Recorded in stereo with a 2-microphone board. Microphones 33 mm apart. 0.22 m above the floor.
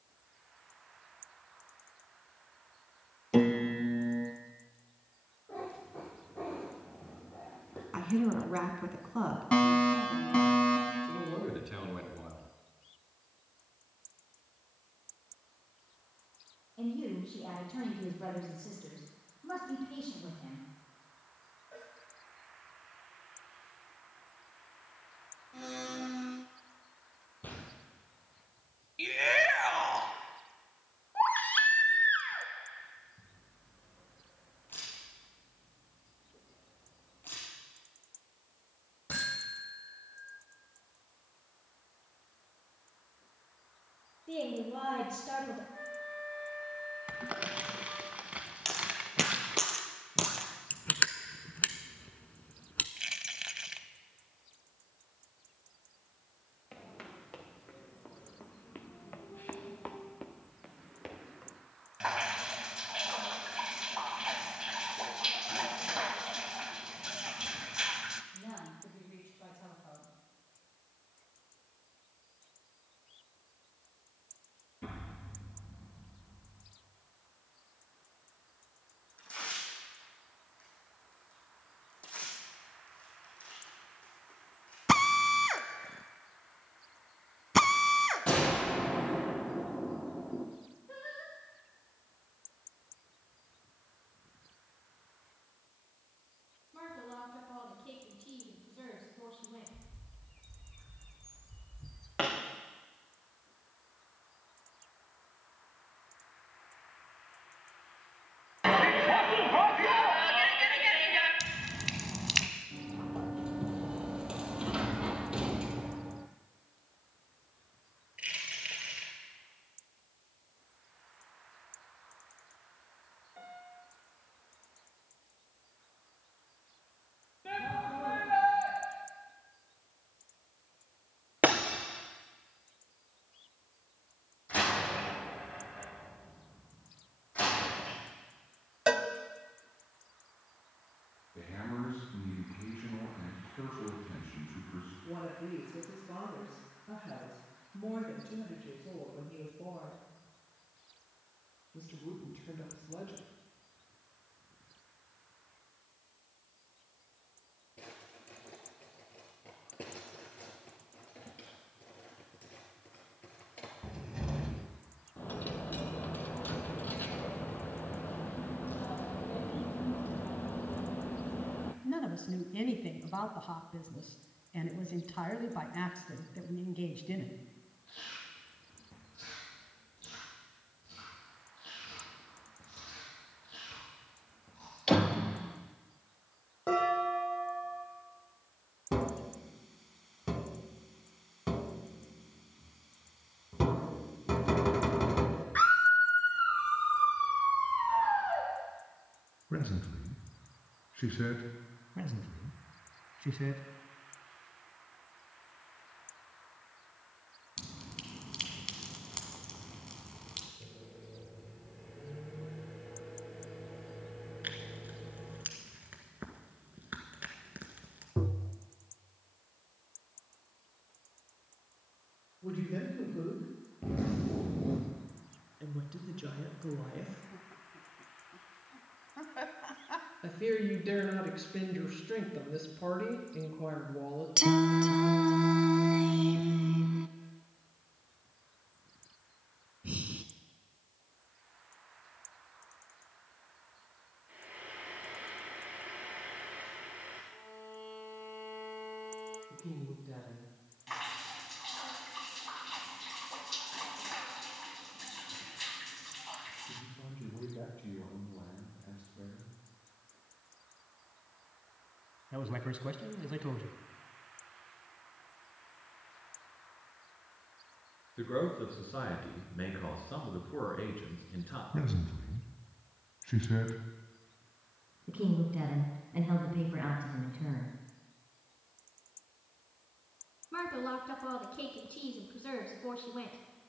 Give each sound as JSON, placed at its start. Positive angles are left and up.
{"t": 3.3, "sound": "a piano", "side_deg": 15, "distance_m": 3.0}
{"t": 5.5, "sound": "a cat meowing", "side_deg": 50, "distance_m": 6.0}
{"t": 7.9, "sound": "a woman speaking", "side_deg": -25, "distance_m": 2.5}
{"t": 9.5, "sound": "a fire alarm", "side_deg": 35, "distance_m": 2.5}
{"t": 11.0, "sound": "a man speaking", "side_deg": -5, "distance_m": 2.5}
{"t": 16.8, "sound": "a woman speaking", "side_deg": 30, "distance_m": 7.0}
{"t": 21.7, "sound": "a cowbell", "side_deg": 70, "distance_m": 7.0}
{"t": 25.5, "sound": "a blender", "side_deg": -5, "distance_m": 1.0}
{"t": 27.4, "sound": "a gunshot", "side_deg": 70, "distance_m": 2.0}
{"t": 29.0, "sound": "a shout", "side_deg": 0, "distance_m": 1.1}
{"t": 31.1, "sound": "a baby crying", "side_deg": 70, "distance_m": 1.0}
{"t": 33.2, "sound": "a camera shutter", "side_deg": 80, "distance_m": 5.5}
{"t": 39.1, "sound": "a buzzer", "side_deg": 60, "distance_m": 6.0}
{"t": 44.3, "sound": "a woman speaking", "side_deg": 35, "distance_m": 4.0}
{"t": 45.7, "sound": "a flute", "side_deg": 55, "distance_m": 9.5}
{"t": 47.1, "sound": "crumpling", "side_deg": -40, "distance_m": 1.5}
{"t": 48.6, "sound": "a dropped coin", "side_deg": 5, "distance_m": 1.8}
{"t": 50.7, "sound": "crushing", "side_deg": 55, "distance_m": 0.6}
{"t": 53.0, "sound": "keys jangling", "side_deg": -20, "distance_m": 0.6}
{"t": 56.7, "sound": "footsteps", "side_deg": 30, "distance_m": 3.5}
{"t": 62.0, "sound": "dripping", "side_deg": -20, "distance_m": 0.8}
{"t": 68.3, "sound": "a woman speaking", "side_deg": 65, "distance_m": 7.0}
{"t": 74.8, "sound": "an explosion", "side_deg": 70, "distance_m": 5.0}
{"t": 79.2, "sound": "tearing paper", "side_deg": 40, "distance_m": 4.0}
{"t": 84.9, "sound": "a drill", "side_deg": 5, "distance_m": 0.6}
{"t": 88.3, "sound": "a gunshot", "side_deg": 45, "distance_m": 3.5}
{"t": 90.9, "sound": "singing", "side_deg": 80, "distance_m": 5.5}
{"t": 96.7, "sound": "a woman speaking", "side_deg": 15, "distance_m": 7.0}
{"t": 99.7, "sound": "a bird", "side_deg": 20, "distance_m": 1.7}
{"t": 102.2, "sound": "a pop", "side_deg": 20, "distance_m": 5.0}
{"t": 108.6, "sound": "a shout", "side_deg": -15, "distance_m": 2.0}
{"t": 111.4, "sound": "dripping", "side_deg": 5, "distance_m": 0.8}
{"t": 112.7, "sound": "a sliding door", "side_deg": -30, "distance_m": 1.0}
{"t": 118.2, "sound": "keys jangling", "side_deg": -40, "distance_m": 3.5}
{"t": 123.4, "sound": "a piano", "side_deg": -70, "distance_m": 2.5}
{"t": 127.5, "sound": "a shout", "side_deg": 40, "distance_m": 4.5}
{"t": 131.4, "sound": "breaking glass", "side_deg": -55, "distance_m": 2.5}
{"t": 134.5, "sound": "a door slam", "side_deg": 50, "distance_m": 6.0}
{"t": 138.9, "sound": "a cowbell", "side_deg": -30, "distance_m": 0.9}
{"t": 141.3, "sound": "a man speaking", "side_deg": 70, "distance_m": 8.0}
{"t": 145.0, "sound": "a woman speaking", "side_deg": 25, "distance_m": 4.0}
{"t": 151.7, "sound": "a woman speaking", "side_deg": 65, "distance_m": 5.0}
{"t": 157.8, "sound": "a drawer", "side_deg": 55, "distance_m": 3.0}
{"t": 163.8, "sound": "a cupboard door", "side_deg": -20, "distance_m": 1.6}
{"t": 165.2, "sound": "a dropped coin", "side_deg": 80, "distance_m": 0.8}
{"t": 171.8, "sound": "a woman speaking", "side_deg": 45, "distance_m": 1.4}
{"t": 177.9, "sound": "chewing", "side_deg": 45, "distance_m": 7.5}
{"t": 184.9, "sound": "a door slam", "side_deg": 25, "distance_m": 3.5}
{"t": 186.7, "sound": "dishes clattering", "side_deg": 45, "distance_m": 6.5}
{"t": 188.9, "sound": "tapping", "side_deg": 0, "distance_m": 0.7}
{"t": 195.6, "sound": "a scream", "side_deg": 65, "distance_m": 3.0}
{"t": 199.5, "sound": "a man speaking", "side_deg": 50, "distance_m": 2.5}
{"t": 201.9, "sound": "a man speaking", "side_deg": -45, "distance_m": 1.3}
{"t": 207.6, "sound": "dripping", "side_deg": 20, "distance_m": 1.6}
{"t": 210.6, "sound": "a microwave", "side_deg": 15, "distance_m": 3.5}
{"t": 214.4, "sound": "tearing paper", "side_deg": -65, "distance_m": 1.5}
{"t": 218.2, "sound": "tapping", "side_deg": -35, "distance_m": 1.0}
{"t": 222.4, "sound": "a man speaking", "side_deg": 75, "distance_m": 6.5}
{"t": 223.8, "sound": "a zipper", "side_deg": 50, "distance_m": 5.5}
{"t": 225.6, "sound": "a woman speaking", "side_deg": -20, "distance_m": 3.0}
{"t": 227.3, "sound": "laughter", "side_deg": 40, "distance_m": 1.3}
{"t": 230.2, "sound": "a woman speaking", "side_deg": 5, "distance_m": 3.5}
{"t": 234.4, "sound": "singing", "side_deg": -35, "distance_m": 0.6}
{"t": 239.8, "sound": "breathing", "side_deg": -50, "distance_m": 0.6}
{"t": 244.3, "sound": "frying", "side_deg": -50, "distance_m": 3.0}
{"t": 247.3, "sound": "a violin", "side_deg": 60, "distance_m": 1.9}
{"t": 249.5, "sound": "a woman speaking", "side_deg": 70, "distance_m": 7.5}
{"t": 250.9, "sound": "dripping", "side_deg": 0, "distance_m": 1.3}
{"t": 256.7, "sound": "a man speaking", "side_deg": 75, "distance_m": 5.5}
{"t": 262.3, "sound": "a man speaking", "side_deg": -40, "distance_m": 1.3}
{"t": 268.2, "sound": "a man speaking", "side_deg": 60, "distance_m": 2.5}
{"t": 271.7, "sound": "a man speaking", "side_deg": 20, "distance_m": 1.0}
{"t": 275.1, "sound": "a woman speaking", "side_deg": -45, "distance_m": 2.5}
{"t": 280.5, "sound": "a woman speaking", "side_deg": 45, "distance_m": 2.5}